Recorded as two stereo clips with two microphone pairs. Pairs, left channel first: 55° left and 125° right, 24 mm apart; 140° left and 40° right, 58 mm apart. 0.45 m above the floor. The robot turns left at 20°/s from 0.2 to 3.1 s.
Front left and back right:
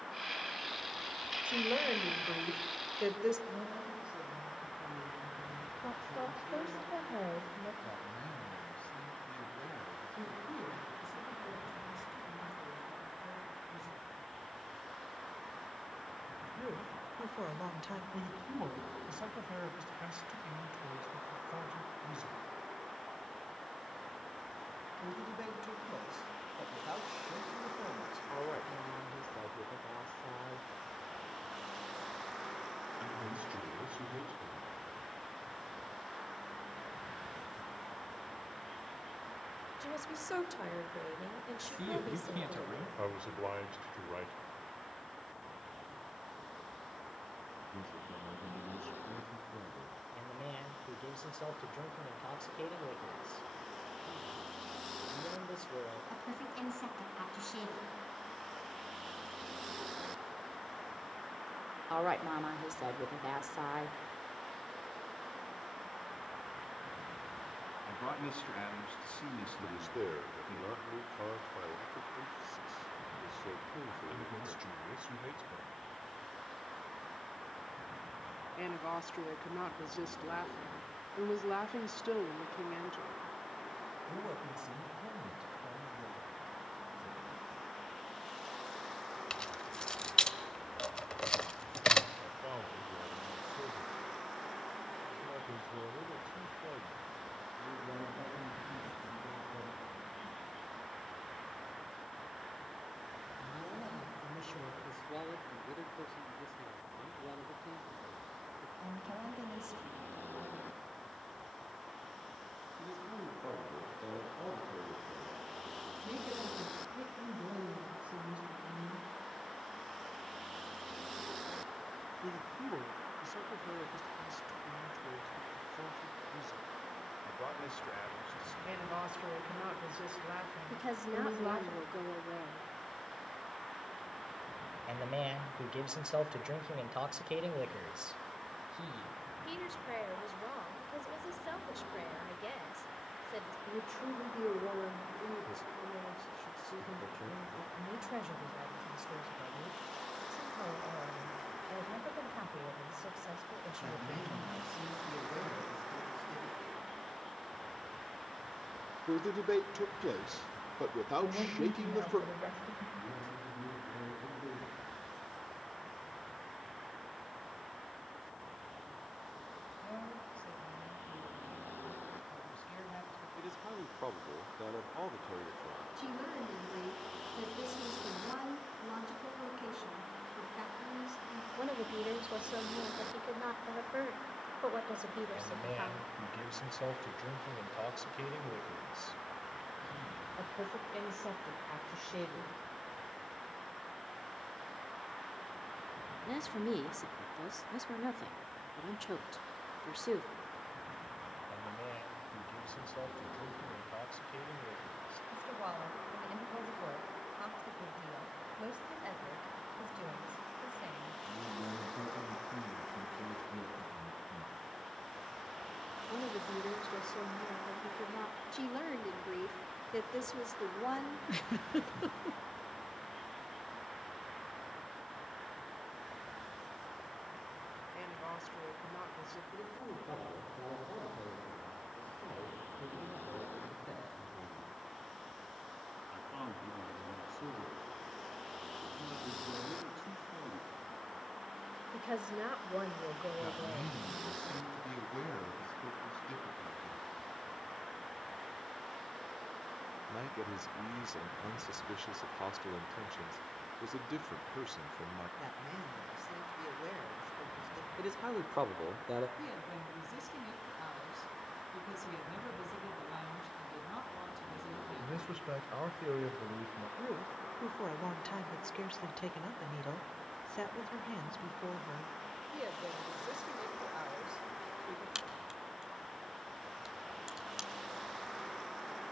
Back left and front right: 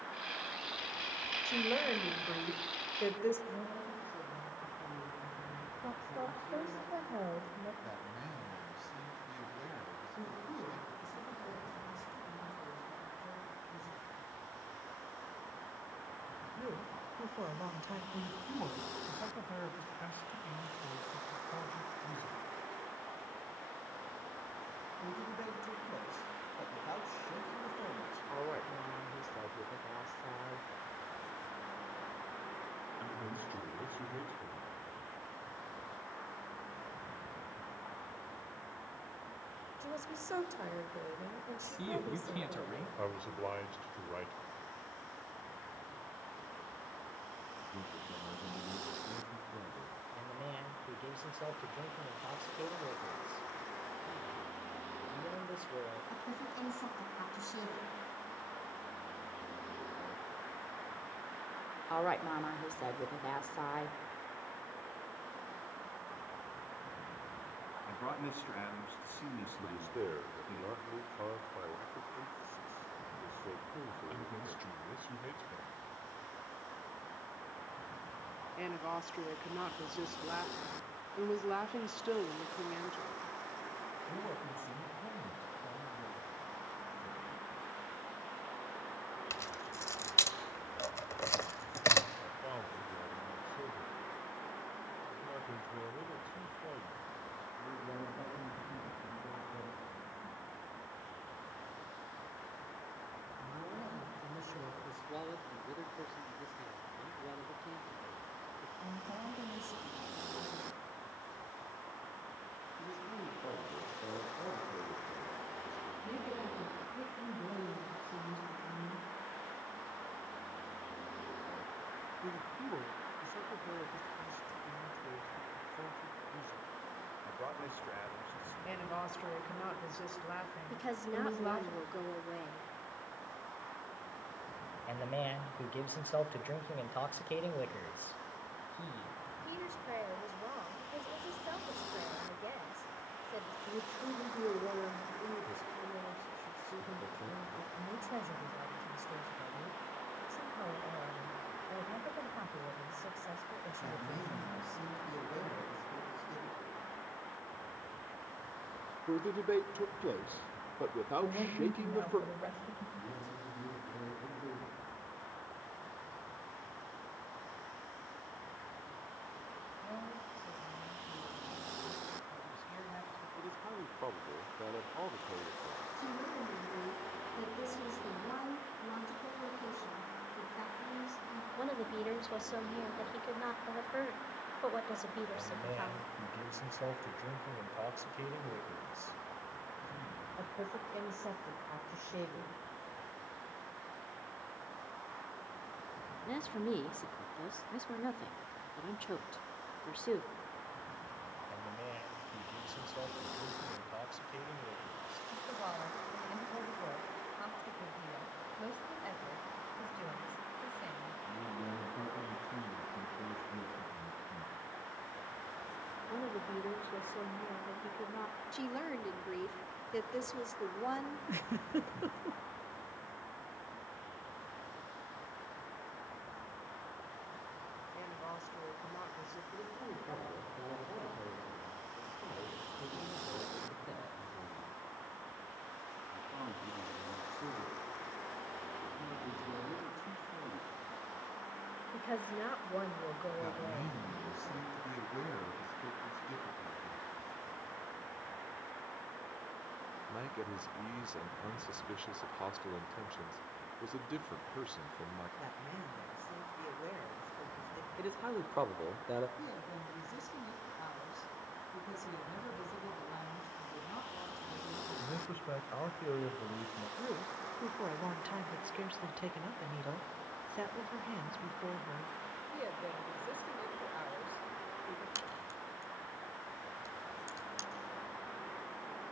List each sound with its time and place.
1.4 s a woman speaking: 150° right, 2 m; by 3.4 s straight behind, 2 m
3.5 s a woman speaking: 170° right, 8.5 m
5.8 s a woman speaking: 25° right, 1.7 m
7.8 s a man speaking: 40° left, 3 m
10.2 s a man speaking: 145° left, 8.5 m
16.6 s a woman speaking: 45° right, 2 m
18.1 s a man speaking: 170° right, 2.5 m
25.0 s a man speaking: 165° left, 3 m
28.3 s a woman speaking: 50° left, 1.1 m
33.0 s a man speaking: 105° right, 5 m
39.8 s a woman speaking: 40° right, 1.9 m
41.6 s a man speaking: 120° right, 5.5 m
43.0 s a man speaking: 110° right, 1.8 m
47.7 s a man speaking: straight ahead, 4.5 m
50.1 s a man speaking: 20° left, 1.5 m
56.1 s a woman speaking: 130° left, 5.5 m
61.9 s a woman speaking: 175° right, 1.4 m
67.9 s a man speaking: 85° left, 3.5 m
69.6 s a man speaking: 55° right, 1.4 m
74.1 s a man speaking: 105° right, 1.9 m
78.6 s a woman speaking: 30° left, 0.7 m
84.1 s a man speaking: straight behind, 2.5 m
89.3 s keys jangling: 105° left, 1.3 m
92.2 s a man speaking: 110° right, 1.7 m
97.6 s a man speaking: 175° right, 9.5 m
103.4 s a man speaking: 15° right, 6 m
104.8 s a man speaking: 35° left, 1.0 m
108.8 s a woman speaking: 65° right, 4 m
112.8 s a man speaking: 140° left, 7 m
116.0 s a woman speaking: 160° right, 9.5 m
122.2 s a man speaking: 40° right, 0.9 m
127.2 s a man speaking: straight ahead, 2 m
128.7 s a woman speaking: 155° right, 2 m
130.7 s a woman speaking: 135° right, 1.2 m
134.9 s a man speaking: 175° right, 1.8 m
139.4 s a woman speaking: 30° right, 1.9 m
143.7 s a man speaking: 10° right, 1.9 m
147.8 s a woman speaking: 70° right, 2.5 m
153.8 s a man speaking: 135° left, 7 m
159.1 s a man speaking: 70° right, 0.8 m
161.2 s a woman speaking: 110° right, 2.5 m
163.0 s a man speaking: 100° left, 7.5 m
169.8 s a woman speaking: 70° left, 3.5 m
173.4 s a man speaking: 65° right, 0.8 m
176.0 s a woman speaking: 165° left, 6.5 m
181.6 s a woman speaking: 125° right, 1.9 m
185.3 s a man speaking: 10° right, 2.5 m
190.4 s a woman speaking: 25° right, 1.8 m
196.3 s a woman speaking: 125° left, 1.1 m
201.5 s a man speaking: 35° left, 2 m
205.3 s a woman speaking: 110° right, 3 m
211.2 s a man speaking: 95° left, 3 m
216.1 s a woman speaking: 100° left, 1.2 m
218.5 s a woman speaking: 70° left, 1.3 m
221.3 s a giggle: 10° right, 0.5 m
227.9 s a woman speaking: 130° left, 1.7 m
229.5 s a man speaking: 65° left, 7.5 m
236.1 s a man speaking: 35° right, 4 m
241.9 s a woman speaking: 165° right, 1.8 m
243.4 s a man speaking: 100° left, 4 m
250.1 s a man speaking: 95° right, 0.8 m
255.4 s a man speaking: 70° right, 1.9 m
258.0 s a man speaking: 95° right, 1.0 m
259.4 s a woman speaking: 140° left, 4 m
265.0 s a man speaking: straight behind, 1.6 m
267.0 s a woman speaking: 15° left, 1.3 m
272.5 s a woman speaking: 95° right, 1.9 m
275.1 s a crack: 65° right, 2.5 m